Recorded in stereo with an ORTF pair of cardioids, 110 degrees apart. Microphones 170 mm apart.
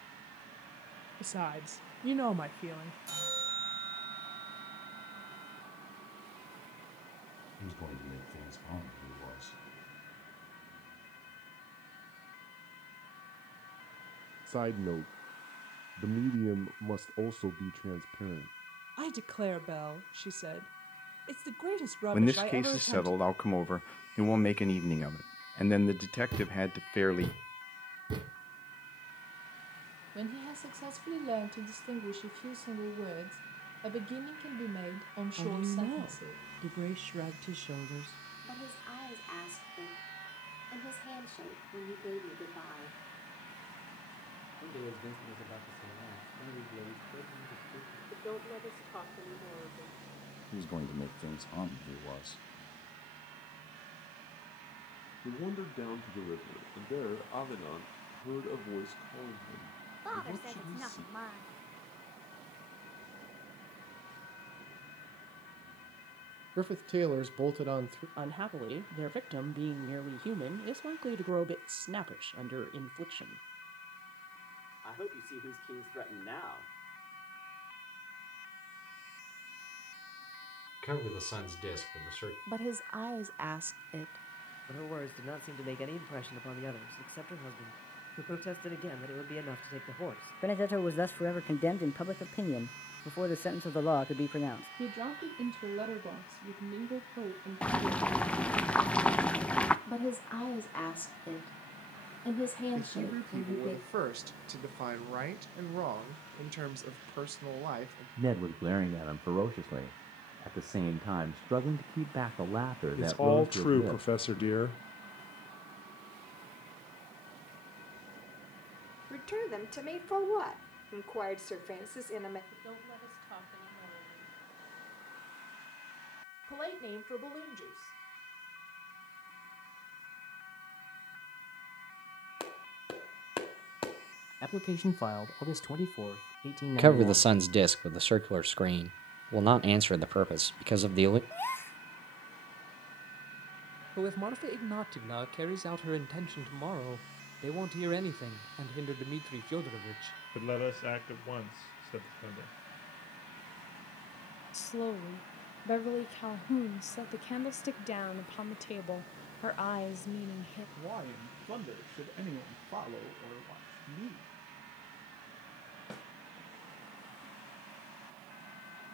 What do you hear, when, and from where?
1.2 s a woman speaking: 60° right, 1.1 m; by 3.0 s straight ahead, 1.4 m
3.1 s a bell: 20° right, 2.5 m
7.6 s a man speaking: 40° left, 3.5 m
14.5 s a man speaking: 30° right, 0.5 m
19.0 s a woman speaking: 35° right, 1.1 m
22.1 s a man speaking: 10° left, 0.7 m
26.3 s a thud: 30° right, 2 m
30.1 s a woman speaking: 35° right, 2.5 m
35.3 s a woman speaking: 45° right, 0.9 m
38.4 s a woman speaking: 10° left, 4 m
44.6 s a man speaking: 30° left, 3.5 m
48.1 s a woman speaking: 10° left, 4.5 m
50.5 s a man speaking: 25° left, 1.3 m
55.2 s a man speaking: 35° left, 2 m
60.0 s a woman speaking: 5° right, 2 m
66.6 s a man speaking: 35° right, 1.6 m
68.2 s a woman speaking: 30° right, 1.3 m
74.8 s a man speaking: 10° left, 4.5 m
80.8 s a man speaking: 5° left, 4.5 m
82.5 s a woman speaking: 15° right, 0.8 m
84.7 s a man speaking: 10° left, 1.3 m
90.4 s a man speaking: 10° left, 0.6 m
94.8 s a woman speaking: 30° right, 2.5 m
97.6 s boiling: 5° left, 1.1 m
99.9 s a woman speaking: 10° left, 3 m
102.8 s a man speaking: 70° right, 1.8 m
108.2 s a man speaking: 25° right, 0.9 m
113.0 s a man speaking: 30° left, 1.2 m
119.1 s a woman speaking: 5° left, 4 m
122.5 s a woman speaking: 70° right, 4 m
126.5 s a woman speaking: 20° left, 4 m
132.4 s a clap: 30° left, 4 m
134.4 s a man speaking: 20° left, 1.1 m
136.8 s a man speaking: 35° right, 0.7 m
141.3 s a gasp: 10° left, 0.8 m
144.0 s a man speaking: 25° right, 0.9 m
150.3 s a man speaking: 50° left, 1.1 m
154.5 s a woman speaking: 45° left, 1.0 m
160.8 s a man speaking: 40° right, 1.6 m
165.9 s a snare drum: straight ahead, 4 m